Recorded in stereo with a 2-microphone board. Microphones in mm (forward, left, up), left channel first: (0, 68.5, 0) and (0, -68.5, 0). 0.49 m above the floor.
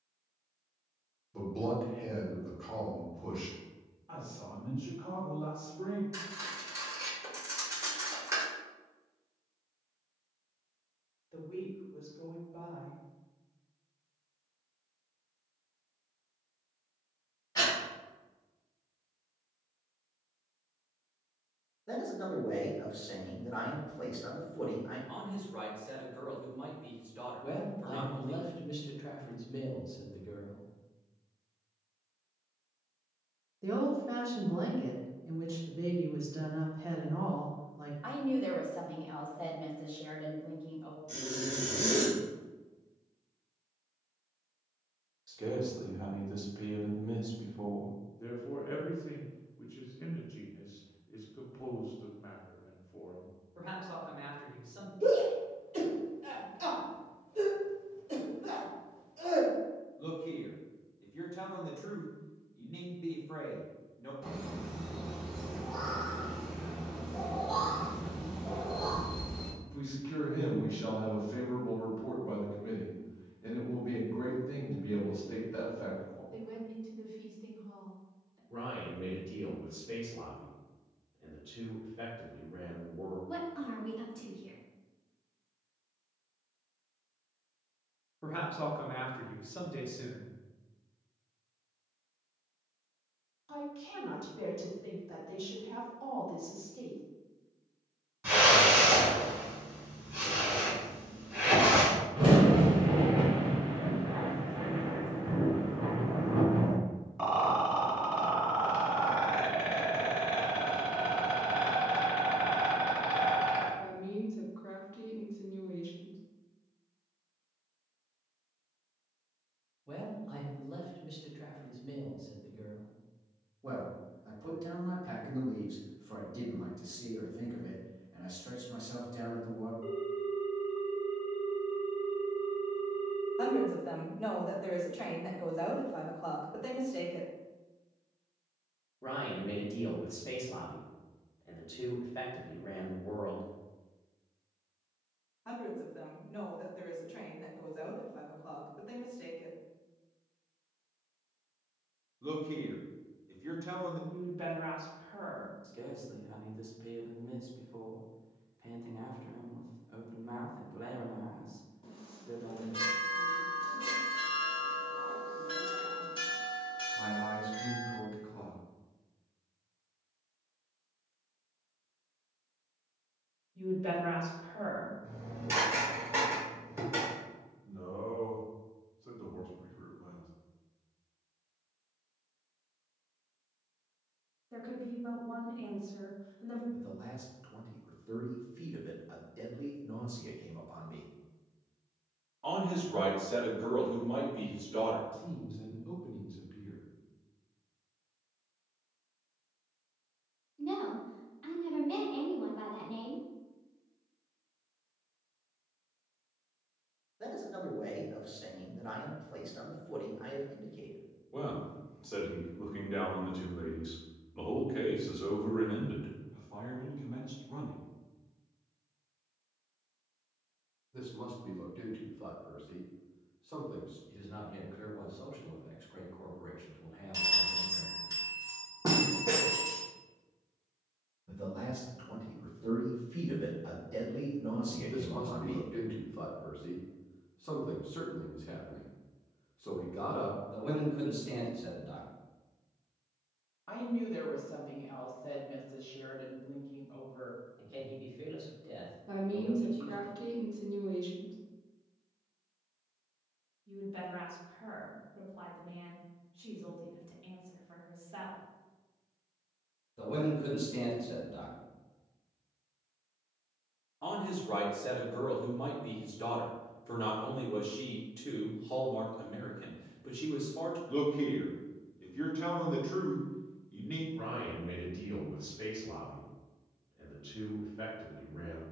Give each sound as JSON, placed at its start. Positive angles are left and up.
{"t": 1.3, "sound": "a man speaking", "side_deg": 0, "distance_m": 1.1}
{"t": 4.1, "sound": "a man speaking", "side_deg": -40, "distance_m": 1.1}
{"t": 6.1, "sound": "cutlery clinking", "side_deg": -20, "distance_m": 0.9}
{"t": 11.3, "sound": "a woman speaking", "side_deg": 40, "distance_m": 1.3}
{"t": 17.6, "sound": "breathing", "side_deg": 25, "distance_m": 1.2}
{"t": 21.9, "sound": "a man speaking", "side_deg": 5, "distance_m": 1.2}
{"t": 25.1, "sound": "a man speaking", "side_deg": -10, "distance_m": 1.1}
{"t": 27.4, "sound": "a man speaking", "side_deg": 25, "distance_m": 0.7}
{"t": 33.6, "sound": "a woman speaking", "side_deg": -25, "distance_m": 0.7}
{"t": 38.0, "sound": "a woman speaking", "side_deg": -10, "distance_m": 0.9}
{"t": 41.1, "sound": "a zipper", "side_deg": -65, "distance_m": 1.2}
{"t": 45.3, "sound": "a man speaking", "side_deg": -30, "distance_m": 0.8}
{"t": 48.2, "sound": "a man speaking", "side_deg": 20, "distance_m": 0.7}
{"t": 53.5, "sound": "a man speaking", "side_deg": -35, "distance_m": 1.3}
{"t": 55.0, "sound": "a shout", "side_deg": -65, "distance_m": 1.8}
{"t": 60.0, "sound": "a man speaking", "side_deg": 20, "distance_m": 0.8}
{"t": 64.2, "sound": "laughter", "side_deg": -5, "distance_m": 0.9}
{"t": 69.6, "sound": "a man speaking", "side_deg": 20, "distance_m": 1.3}
{"t": 76.3, "sound": "a woman speaking", "side_deg": -30, "distance_m": 1.1}
{"t": 78.5, "sound": "a man speaking", "side_deg": -45, "distance_m": 1.9}
{"t": 83.3, "sound": "a woman speaking", "side_deg": 5, "distance_m": 1.1}
{"t": 88.2, "sound": "a man speaking", "side_deg": 10, "distance_m": 0.7}
{"t": 93.5, "sound": "a woman speaking", "side_deg": -50, "distance_m": 1.8}
{"t": 98.2, "sound": "a whoosh", "side_deg": -20, "distance_m": 2.0}
{"t": 102.2, "sound": "a crack", "side_deg": -35, "distance_m": 1.7}
{"t": 107.2, "sound": "a rattle", "side_deg": -10, "distance_m": 1.1}
{"t": 113.8, "sound": "a woman speaking", "side_deg": 20, "distance_m": 0.7}
{"t": 119.9, "sound": "a man speaking", "side_deg": 0, "distance_m": 1.3}
{"t": 123.6, "sound": "a man speaking", "side_deg": -25, "distance_m": 1.2}
{"t": 129.8, "sound": "a ringtone", "side_deg": -40, "distance_m": 1.8}
{"t": 133.4, "sound": "a woman speaking", "side_deg": 0, "distance_m": 1.2}
{"t": 139.0, "sound": "a man speaking", "side_deg": 20, "distance_m": 1.0}
{"t": 145.4, "sound": "a woman speaking", "side_deg": 15, "distance_m": 1.4}
{"t": 152.2, "sound": "a man speaking", "side_deg": -20, "distance_m": 0.8}
{"t": 154.1, "sound": "a woman speaking", "side_deg": -40, "distance_m": 1.1}
{"t": 155.6, "sound": "a man speaking", "side_deg": -20, "distance_m": 0.8}
{"t": 161.8, "sound": "a chime", "side_deg": 40, "distance_m": 0.7}
{"t": 166.9, "sound": "a man speaking", "side_deg": 35, "distance_m": 1.5}
{"t": 173.6, "sound": "a woman speaking", "side_deg": -55, "distance_m": 1.7}
{"t": 175.0, "sound": "dishes clattering", "side_deg": -20, "distance_m": 1.0}
{"t": 177.7, "sound": "a man speaking", "side_deg": -45, "distance_m": 1.9}
{"t": 184.5, "sound": "a woman speaking", "side_deg": -25, "distance_m": 1.2}
{"t": 186.7, "sound": "a man speaking", "side_deg": -20, "distance_m": 0.7}
{"t": 192.4, "sound": "a man speaking", "side_deg": -45, "distance_m": 1.5}
{"t": 195.1, "sound": "a man speaking", "side_deg": 10, "distance_m": 0.9}
{"t": 200.6, "sound": "a woman speaking", "side_deg": 10, "distance_m": 1.3}
{"t": 207.2, "sound": "a man speaking", "side_deg": -5, "distance_m": 1.0}
{"t": 211.3, "sound": "a man speaking", "side_deg": 5, "distance_m": 1.3}
{"t": 216.3, "sound": "a man speaking", "side_deg": -35, "distance_m": 1.5}
{"t": 220.9, "sound": "a man speaking", "side_deg": -35, "distance_m": 1.9}
{"t": 224.1, "sound": "a man speaking", "side_deg": 20, "distance_m": 0.7}
{"t": 227.1, "sound": "a bell", "side_deg": -25, "distance_m": 0.9}
{"t": 231.3, "sound": "a man speaking", "side_deg": -45, "distance_m": 1.9}
{"t": 234.9, "sound": "a man speaking", "side_deg": 10, "distance_m": 0.9}
{"t": 240.5, "sound": "a man speaking", "side_deg": -5, "distance_m": 1.7}
{"t": 243.7, "sound": "a woman speaking", "side_deg": 20, "distance_m": 0.7}
{"t": 247.6, "sound": "a man speaking", "side_deg": -30, "distance_m": 1.4}
{"t": 249.1, "sound": "a woman speaking", "side_deg": -30, "distance_m": 1.0}
{"t": 253.7, "sound": "a woman speaking", "side_deg": -45, "distance_m": 1.2}
{"t": 260.0, "sound": "a man speaking", "side_deg": 45, "distance_m": 1.4}
{"t": 264.0, "sound": "a man speaking", "side_deg": 20, "distance_m": 0.8}
{"t": 270.9, "sound": "a man speaking", "side_deg": 10, "distance_m": 0.7}
{"t": 274.1, "sound": "a man speaking", "side_deg": -35, "distance_m": 1.1}